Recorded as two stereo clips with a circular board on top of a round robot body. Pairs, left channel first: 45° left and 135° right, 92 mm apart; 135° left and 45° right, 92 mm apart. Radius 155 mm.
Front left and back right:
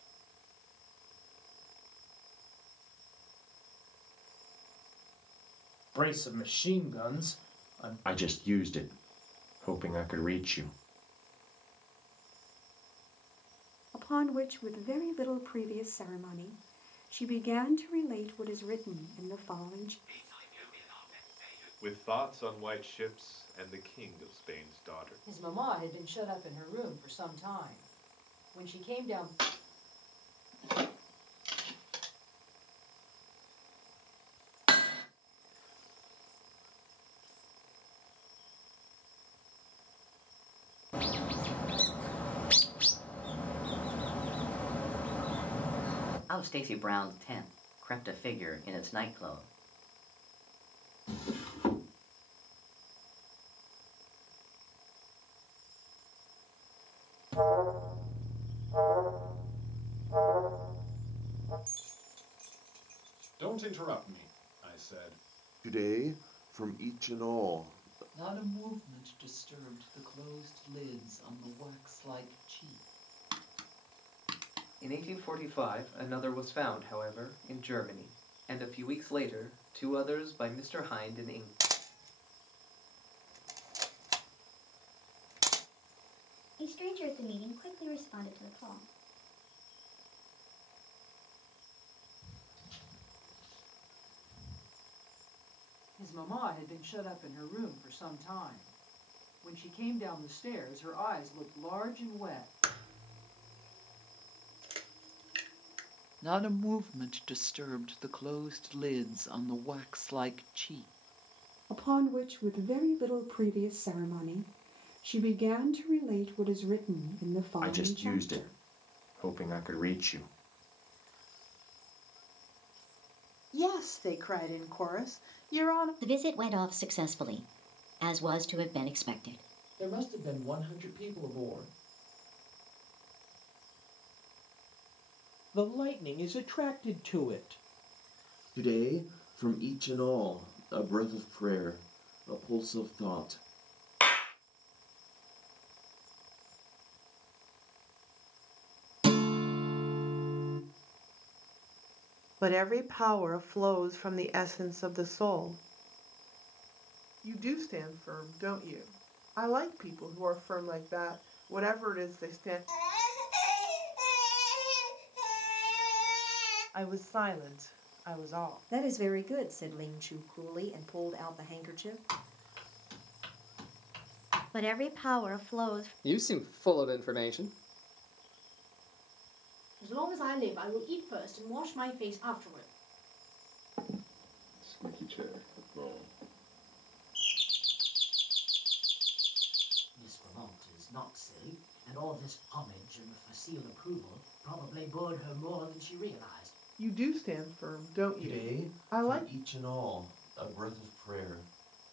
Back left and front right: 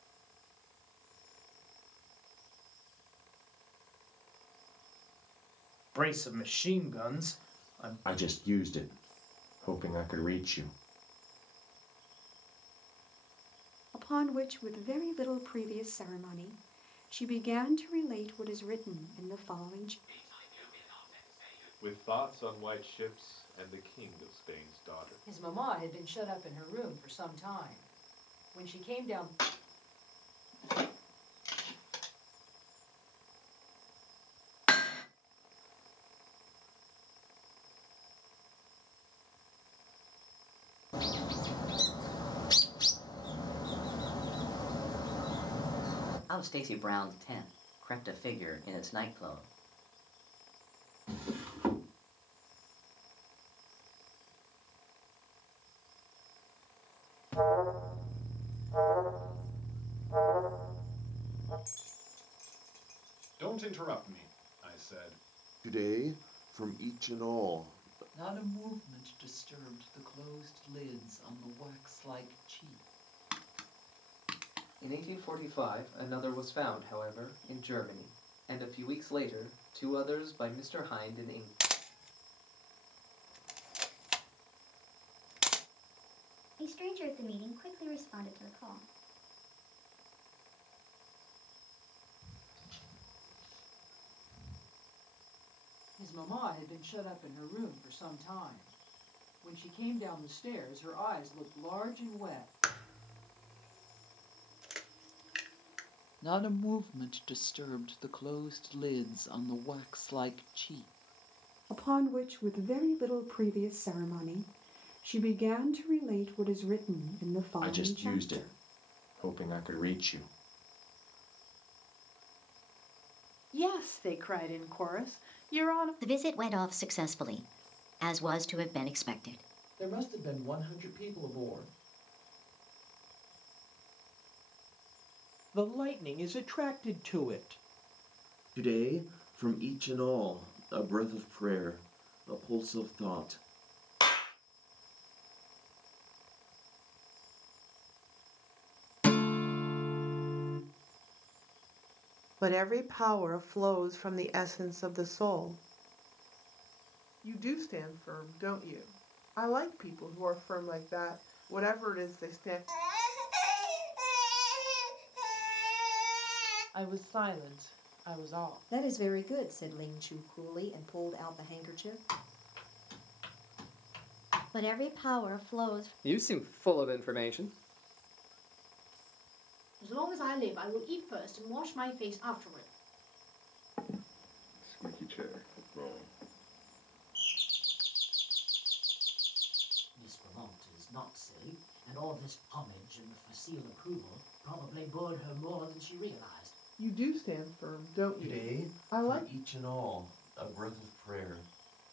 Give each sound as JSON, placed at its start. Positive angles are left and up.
{"t": 6.0, "sound": "a man speaking", "azimuth_deg": 55, "distance_m": 1.7}
{"t": 8.1, "sound": "a man speaking", "azimuth_deg": 120, "distance_m": 0.9}
{"t": 13.9, "sound": "a woman speaking", "azimuth_deg": 70, "distance_m": 0.9}
{"t": 20.1, "sound": "whispering", "azimuth_deg": 165, "distance_m": 1.4}
{"t": 21.8, "sound": "a man speaking", "azimuth_deg": 130, "distance_m": 1.3}
{"t": 25.3, "sound": "a woman speaking", "azimuth_deg": -135, "distance_m": 2.0}
{"t": 29.4, "sound": "a crack", "azimuth_deg": -170, "distance_m": 0.7}
{"t": 34.7, "sound": "hammering", "azimuth_deg": -145, "distance_m": 0.9}
{"t": 40.9, "sound": "a bird", "azimuth_deg": 115, "distance_m": 1.0}
{"t": 46.3, "sound": "a man speaking", "azimuth_deg": 105, "distance_m": 1.2}
{"t": 51.1, "sound": "a drawer", "azimuth_deg": 25, "distance_m": 0.5}
{"t": 57.3, "sound": "an alarm", "azimuth_deg": -155, "distance_m": 1.1}
{"t": 61.7, "sound": "keys jangling", "azimuth_deg": -160, "distance_m": 1.6}
{"t": 63.4, "sound": "a man speaking", "azimuth_deg": -120, "distance_m": 2.0}
{"t": 65.6, "sound": "a man speaking", "azimuth_deg": -85, "distance_m": 0.5}
{"t": 68.1, "sound": "a woman speaking", "azimuth_deg": -130, "distance_m": 2.5}
{"t": 73.3, "sound": "tapping", "azimuth_deg": -120, "distance_m": 0.8}
{"t": 74.8, "sound": "a man speaking", "azimuth_deg": 115, "distance_m": 1.6}
{"t": 81.6, "sound": "a camera shutter", "azimuth_deg": -120, "distance_m": 0.7}
{"t": 86.6, "sound": "a woman speaking", "azimuth_deg": 40, "distance_m": 1.3}
{"t": 92.2, "sound": "footsteps", "azimuth_deg": 30, "distance_m": 1.1}
{"t": 96.0, "sound": "a woman speaking", "azimuth_deg": 110, "distance_m": 2.5}
{"t": 102.6, "sound": "a crack", "azimuth_deg": -130, "distance_m": 0.7}
{"t": 106.2, "sound": "a woman speaking", "azimuth_deg": 145, "distance_m": 0.6}
{"t": 111.7, "sound": "a woman speaking", "azimuth_deg": -110, "distance_m": 0.7}
{"t": 117.6, "sound": "a man speaking", "azimuth_deg": 105, "distance_m": 0.9}
{"t": 123.5, "sound": "a woman speaking", "azimuth_deg": 75, "distance_m": 1.0}
{"t": 126.0, "sound": "a woman speaking", "azimuth_deg": -135, "distance_m": 0.5}
{"t": 129.8, "sound": "a woman speaking", "azimuth_deg": -160, "distance_m": 2.5}
{"t": 135.5, "sound": "a man speaking", "azimuth_deg": 45, "distance_m": 0.5}
{"t": 138.6, "sound": "a man speaking", "azimuth_deg": 30, "distance_m": 1.4}
{"t": 144.0, "sound": "a clap", "azimuth_deg": 115, "distance_m": 0.9}
{"t": 149.0, "sound": "a guitar", "azimuth_deg": -150, "distance_m": 0.6}
{"t": 152.4, "sound": "a woman speaking", "azimuth_deg": -85, "distance_m": 0.7}
{"t": 157.2, "sound": "a woman speaking", "azimuth_deg": 180, "distance_m": 0.8}
{"t": 162.7, "sound": "a baby crying", "azimuth_deg": 40, "distance_m": 0.8}
{"t": 166.7, "sound": "a woman speaking", "azimuth_deg": -75, "distance_m": 0.7}
{"t": 168.7, "sound": "a woman speaking", "azimuth_deg": 170, "distance_m": 0.7}
{"t": 172.1, "sound": "typing on a keyboard", "azimuth_deg": 180, "distance_m": 1.3}
{"t": 174.5, "sound": "a woman speaking", "azimuth_deg": 120, "distance_m": 0.8}
{"t": 176.0, "sound": "a man speaking", "azimuth_deg": 75, "distance_m": 0.6}
{"t": 179.8, "sound": "a woman speaking", "azimuth_deg": -145, "distance_m": 2.0}
{"t": 183.8, "sound": "a squeak", "azimuth_deg": -155, "distance_m": 0.6}
{"t": 187.2, "sound": "a doorbell", "azimuth_deg": 120, "distance_m": 1.6}
{"t": 189.9, "sound": "a man speaking", "azimuth_deg": 105, "distance_m": 2.5}
{"t": 196.8, "sound": "a woman speaking", "azimuth_deg": 140, "distance_m": 0.7}
{"t": 198.2, "sound": "a man speaking", "azimuth_deg": -160, "distance_m": 2.5}